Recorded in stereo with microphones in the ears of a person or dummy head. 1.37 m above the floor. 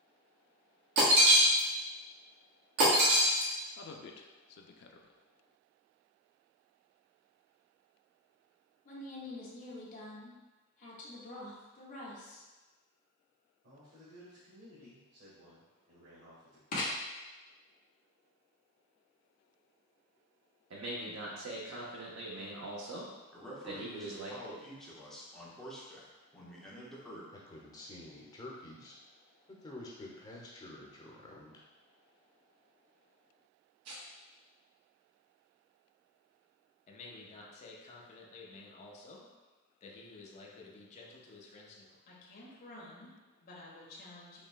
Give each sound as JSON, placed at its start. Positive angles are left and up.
{"t": 1.0, "sound": "breaking glass", "side_deg": -65, "distance_m": 1.5}
{"t": 3.8, "sound": "a man speaking", "side_deg": 50, "distance_m": 0.5}
{"t": 8.8, "sound": "a woman speaking", "side_deg": 45, "distance_m": 1.4}
{"t": 13.6, "sound": "a man speaking", "side_deg": -60, "distance_m": 1.5}
{"t": 16.7, "sound": "writing", "side_deg": 50, "distance_m": 1.3}
{"t": 20.7, "sound": "a man speaking", "side_deg": -75, "distance_m": 0.9}
{"t": 23.3, "sound": "a man speaking", "side_deg": 0, "distance_m": 1.2}
{"t": 27.3, "sound": "a man speaking", "side_deg": 20, "distance_m": 0.6}
{"t": 33.9, "sound": "tearing paper", "side_deg": -85, "distance_m": 0.8}
{"t": 36.9, "sound": "a man speaking", "side_deg": 35, "distance_m": 1.0}
{"t": 42.1, "sound": "a woman speaking", "side_deg": 50, "distance_m": 1.4}